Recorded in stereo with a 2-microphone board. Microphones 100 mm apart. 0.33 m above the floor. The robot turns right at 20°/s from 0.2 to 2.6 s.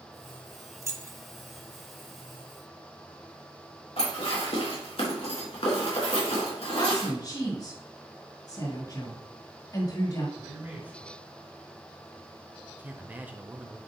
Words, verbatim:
Some cheese, said Ojo, and threw down. I can't imagine a woman with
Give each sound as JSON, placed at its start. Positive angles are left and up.
{"t": 0.8, "sound": "keys jangling", "side_deg": -30, "distance_m": 0.9}
{"t": 4.0, "sound": "dishes clattering", "side_deg": 75, "distance_m": 3.0}
{"t": 6.7, "sound": "a woman speaking", "side_deg": 40, "distance_m": 4.0}
{"t": 10.4, "sound": "a man speaking", "side_deg": -15, "distance_m": 2.5}
{"t": 12.7, "sound": "a man speaking", "side_deg": -15, "distance_m": 0.9}